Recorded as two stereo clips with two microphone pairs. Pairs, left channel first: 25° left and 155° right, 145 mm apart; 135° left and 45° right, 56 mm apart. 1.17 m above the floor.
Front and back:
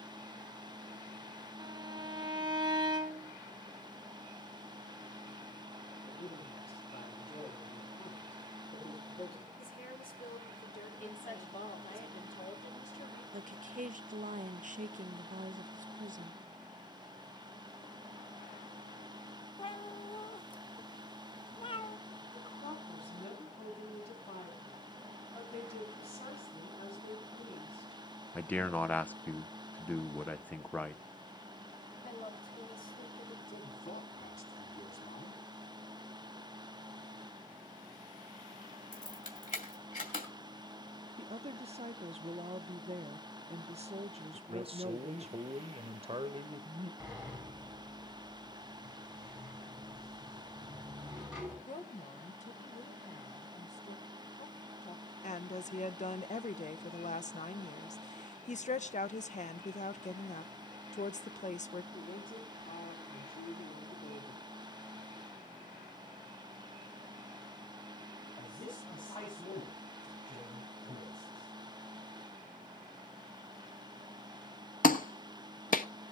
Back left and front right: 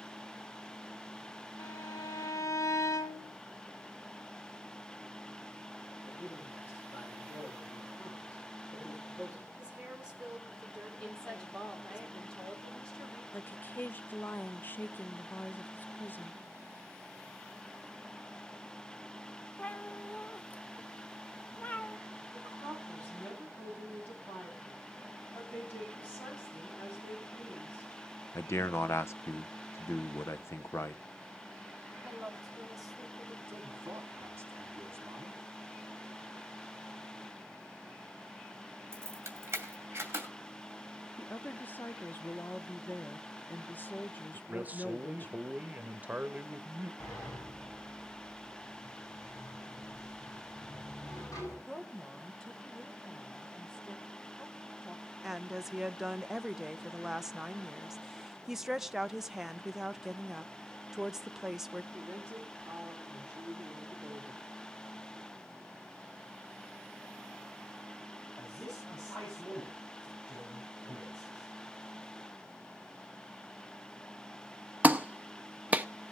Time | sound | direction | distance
1.6 | a violin | 150° left | 0.8 m
6.0 | a man speaking | 75° left | 5 m
9.6 | a woman speaking | 25° left | 3 m
11.0 | a woman speaking | 60° left | 3 m
13.3 | a woman speaking | 165° right | 0.5 m
19.6 | a cat meowing | 70° left | 0.5 m
22.3 | a woman speaking | 75° left | 7.5 m
28.3 | a man speaking | 105° left | 0.6 m
32.0 | a woman speaking | 35° left | 3.5 m
33.5 | a man speaking | straight ahead | 2.5 m
38.9 | keys jangling | straight ahead | 2.5 m
41.2 | a woman speaking | 175° right | 0.5 m
44.3 | a man speaking | 105° right | 0.9 m
47.0 | a sliding door | 120° left | 6.5 m
51.7 | a woman speaking | 55° left | 1.1 m
55.2 | a woman speaking | 30° left | 0.6 m
61.9 | a woman speaking | 15° left | 2.5 m
68.3 | a man speaking | 80° left | 7 m
74.8 | a clap | 10° left | 0.8 m